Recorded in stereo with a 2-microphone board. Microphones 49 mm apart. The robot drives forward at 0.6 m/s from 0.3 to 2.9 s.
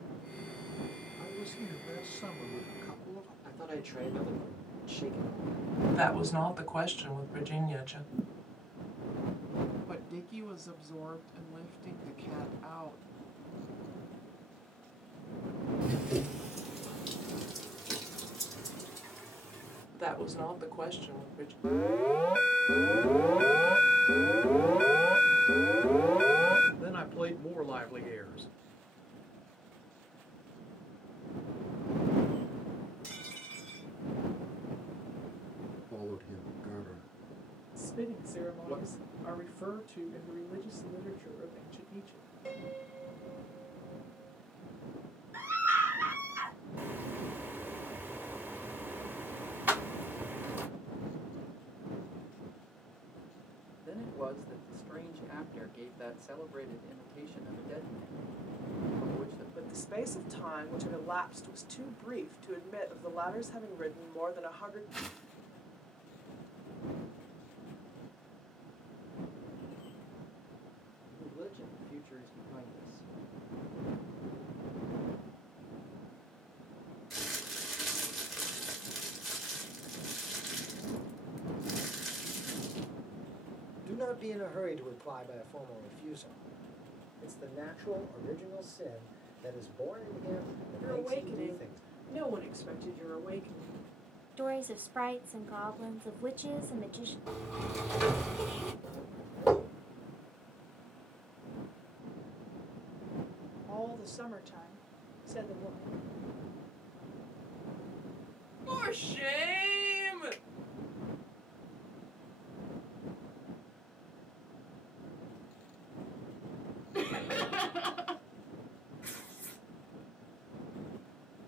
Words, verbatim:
I was here last summer with a couple of... I thought I tried another one. Shaken. That was not the question with Virginia, Jen. But Dickie was absorbed in lifting the cat out. That was not the question with Virginia. Then I played more lively airs. Followed him, Garter. Spitting ceremonies what? are referred to in the religious literature of ancient Egypt. Then it was that the strange actor gave that celebrated imitation of a dead man, which the but the space of time which had elapsed was too brief to admit of the latter's having ridden more than a hundred. Religion, the future is behind us. Do not be in a hurry to reply by a formal refusal. It's the natural, original sin that is born in him that your makes awakening. Him do things. No one expected your awakening. Stories of sprites and goblins, of witches and magicians. All the summertime, said the woman. For shame!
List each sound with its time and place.
1.2 s a man speaking: 25° left (ahead or behind), 1.0 m
3.4 s a man speaking: 5° right (ahead or behind), 1.0 m
5.9 s a woman speaking: 5° left (ahead or behind), 3.5 m
8.1 s a thud: 70° right (ahead or behind), 0.6 m
9.9 s a woman speaking: 5° left (ahead or behind), 0.9 m
15.8 s running footsteps: 20° right (ahead or behind), 0.7 m; by 19.8 s 10° left (ahead or behind), 3 m
19.9 s a woman speaking: 5° right (ahead or behind), 1.2 m
21.6 s an alarm: 25° left (ahead or behind), 0.8 m
26.8 s a man speaking: 30° left (ahead or behind), 0.7 m
33.0 s dishes clattering: 20° left (ahead or behind), 2.5 m
35.9 s a man speaking: 35° left (ahead or behind), 1.4 m
37.8 s a woman speaking: 10° left (ahead or behind), 1.1 m
42.5 s a piano: 5° left (ahead or behind), 1.2 m
45.3 s a scream: 60° right (ahead or behind), 1.3 m
46.8 s a hiss: 35° right (ahead or behind), 1.2 m
49.7 s keys jangling: 30° right (ahead or behind), 1.6 m
53.8 s a man speaking: 10° right (ahead or behind), 0.9 m
59.5 s a woman speaking: 15° left (ahead or behind), 1.0 m
64.9 s a whoosh: 10° left (ahead or behind), 0.5 m
71.1 s a man speaking: 40° left (ahead or behind), 2.0 m
77.1 s crumpling: 5° left (ahead or behind), 1.1 m
83.9 s a man speaking: centre (ahead or behind), 0.9 m
87.2 s a man speaking: 10° right (ahead or behind), 2 m
90.8 s a woman speaking: 25° right (ahead or behind), 1.3 m
94.4 s a woman speaking: 35° right (ahead or behind), 0.6 m
97.3 s a sliding door: 5° left (ahead or behind), 3 m
98.8 s a doorbell: 5° right (ahead or behind), 2.5 m
103.7 s a woman speaking: centre (ahead or behind), 1.0 m
108.7 s a shout: 20° right (ahead or behind), 1.4 m
110.3 s a finger snap: 30° left (ahead or behind), 2.5 m
116.9 s laughter: 30° left (ahead or behind), 1.0 m
119.0 s tearing paper: 35° left (ahead or behind), 1.3 m